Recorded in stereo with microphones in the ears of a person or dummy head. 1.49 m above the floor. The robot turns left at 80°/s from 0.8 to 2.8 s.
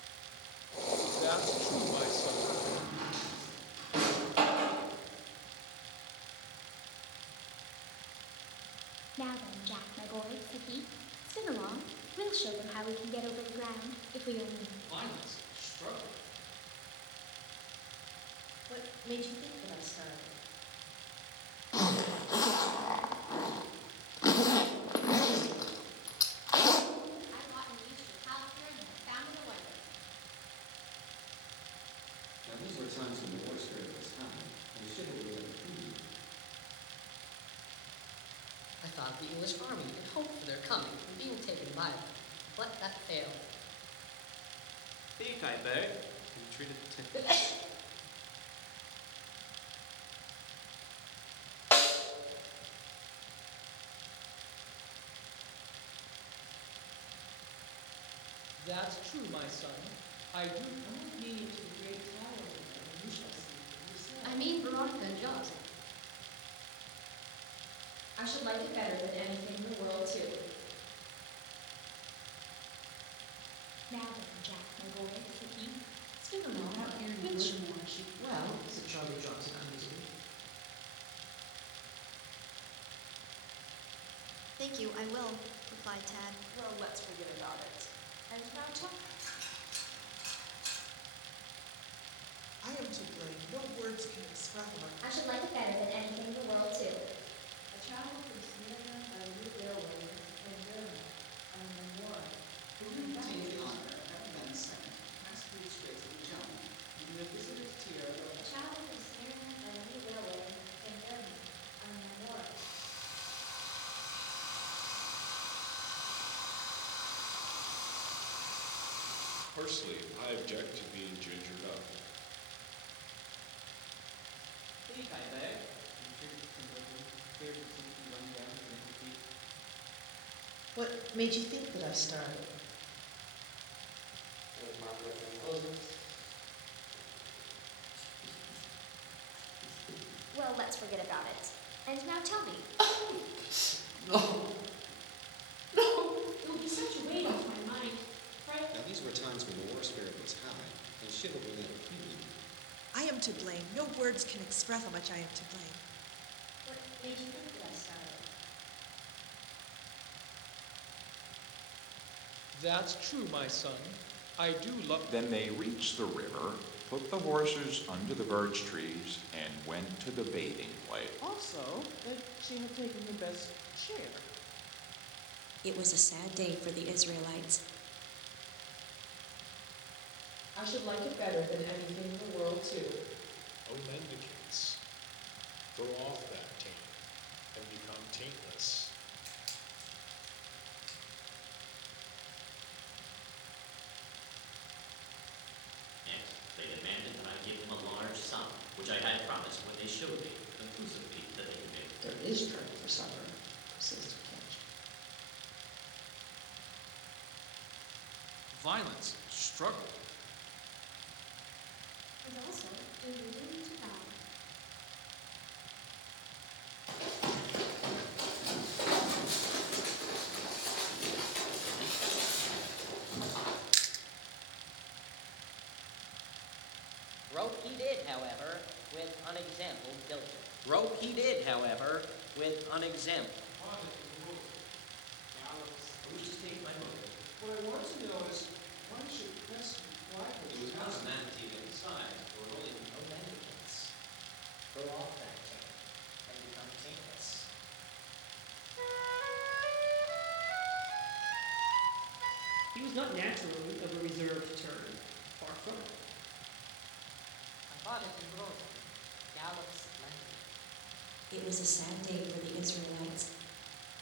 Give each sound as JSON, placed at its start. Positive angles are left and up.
{"t": 1.1, "sound": "a woman speaking", "azimuth_deg": 130, "distance_m": 0.7}
{"t": 2.6, "sound": "a drawer", "side_deg": -30, "distance_m": 1.0}
{"t": 9.2, "sound": "a woman speaking", "side_deg": 10, "distance_m": 0.7}
{"t": 14.8, "sound": "a man speaking", "side_deg": 5, "distance_m": 1.8}
{"t": 18.7, "sound": "a woman speaking", "side_deg": -30, "distance_m": 1.3}
{"t": 21.7, "sound": "a zipper", "side_deg": 20, "distance_m": 0.6}
{"t": 27.3, "sound": "a woman speaking", "side_deg": -35, "distance_m": 1.8}
{"t": 32.5, "sound": "a man speaking", "side_deg": -15, "distance_m": 1.4}
{"t": 38.8, "sound": "a man speaking", "side_deg": 60, "distance_m": 0.7}
{"t": 45.2, "sound": "a man speaking", "side_deg": 55, "distance_m": 0.7}
{"t": 47.1, "sound": "a sneeze", "side_deg": 10, "distance_m": 1.1}
{"t": 51.7, "sound": "a snare drum", "side_deg": 10, "distance_m": 0.9}
{"t": 58.6, "sound": "a woman speaking", "side_deg": -50, "distance_m": 0.7}
{"t": 60.8, "sound": "a woman speaking", "side_deg": -35, "distance_m": 2.5}
{"t": 64.2, "sound": "a woman speaking", "side_deg": -65, "distance_m": 1.4}
{"t": 68.2, "sound": "a woman speaking", "side_deg": -50, "distance_m": 2.5}
{"t": 73.9, "sound": "a woman speaking", "side_deg": -30, "distance_m": 1.4}
{"t": 76.5, "sound": "a woman speaking", "side_deg": -30, "distance_m": 1.3}
{"t": 78.2, "sound": "a woman speaking", "side_deg": -55, "distance_m": 1.0}
{"t": 84.6, "sound": "a woman speaking", "side_deg": -65, "distance_m": 0.8}
{"t": 86.5, "sound": "a woman speaking", "side_deg": -65, "distance_m": 1.3}
{"t": 89.0, "sound": "a dropped coin", "side_deg": -60, "distance_m": 3.0}
{"t": 92.6, "sound": "a woman speaking", "side_deg": -20, "distance_m": 1.5}
{"t": 95.0, "sound": "a woman speaking", "side_deg": -65, "distance_m": 1.1}
{"t": 97.7, "sound": "a woman speaking", "side_deg": -25, "distance_m": 3.5}
{"t": 102.8, "sound": "a man speaking", "side_deg": -90, "distance_m": 2.0}
{"t": 108.4, "sound": "a woman speaking", "side_deg": -20, "distance_m": 4.0}
{"t": 112.6, "sound": "a hair dryer", "side_deg": 20, "distance_m": 0.9}
{"t": 119.5, "sound": "a man speaking", "side_deg": -45, "distance_m": 1.2}
{"t": 124.9, "sound": "a man speaking", "side_deg": -15, "distance_m": 1.2}
{"t": 130.8, "sound": "a woman speaking", "side_deg": -25, "distance_m": 1.1}
{"t": 134.5, "sound": "writing", "side_deg": -5, "distance_m": 2.0}
{"t": 140.3, "sound": "a woman speaking", "side_deg": -50, "distance_m": 0.8}
{"t": 142.8, "sound": "crying", "side_deg": -15, "distance_m": 1.2}
{"t": 146.4, "sound": "a woman speaking", "side_deg": -40, "distance_m": 2.5}
{"t": 148.7, "sound": "a man speaking", "side_deg": -35, "distance_m": 1.1}
{"t": 152.9, "sound": "a woman speaking", "side_deg": -45, "distance_m": 0.6}
{"t": 156.7, "sound": "a woman speaking", "side_deg": -5, "distance_m": 4.0}
{"t": 162.5, "sound": "a woman speaking", "side_deg": -55, "distance_m": 0.6}
{"t": 165.1, "sound": "a man speaking", "side_deg": 0, "distance_m": 0.6}
{"t": 171.2, "sound": "a woman speaking", "side_deg": 20, "distance_m": 0.6}
{"t": 175.6, "sound": "a woman speaking", "side_deg": -75, "distance_m": 0.6}
{"t": 180.6, "sound": "a woman speaking", "side_deg": 15, "distance_m": 3.0}
{"t": 183.7, "sound": "a man speaking", "side_deg": 40, "distance_m": 0.8}
{"t": 189.2, "sound": "a camera shutter", "side_deg": -50, "distance_m": 1.4}
{"t": 196.1, "sound": "a man speaking", "side_deg": -70, "distance_m": 1.8}
{"t": 202.0, "sound": "a woman speaking", "side_deg": -20, "distance_m": 1.9}
{"t": 208.5, "sound": "a man speaking", "side_deg": -65, "distance_m": 0.7}
{"t": 212.2, "sound": "a woman speaking", "side_deg": -70, "distance_m": 1.5}
{"t": 216.9, "sound": "running footsteps", "side_deg": -20, "distance_m": 2.0}
{"t": 223.7, "sound": "chewing", "side_deg": -70, "distance_m": 0.7}
{"t": 227.3, "sound": "a man speaking", "side_deg": -10, "distance_m": 0.8}
{"t": 230.7, "sound": "a man speaking", "side_deg": 65, "distance_m": 0.5}
{"t": 233.4, "sound": "a man speaking", "side_deg": -20, "distance_m": 1.8}
{"t": 236.0, "sound": "a man speaking", "side_deg": -60, "distance_m": 1.8}
{"t": 237.4, "sound": "a man speaking", "side_deg": -20, "distance_m": 2.5}
{"t": 240.5, "sound": "a man speaking", "side_deg": -35, "distance_m": 4.0}
{"t": 242.9, "sound": "a man speaking", "side_deg": -10, "distance_m": 1.9}
{"t": 248.8, "sound": "a flute", "side_deg": -55, "distance_m": 0.7}
{"t": 252.8, "sound": "a man speaking", "side_deg": -40, "distance_m": 0.8}
{"t": 257.7, "sound": "a man speaking", "side_deg": 15, "distance_m": 1.0}
{"t": 261.3, "sound": "a woman speaking", "side_deg": -75, "distance_m": 2.0}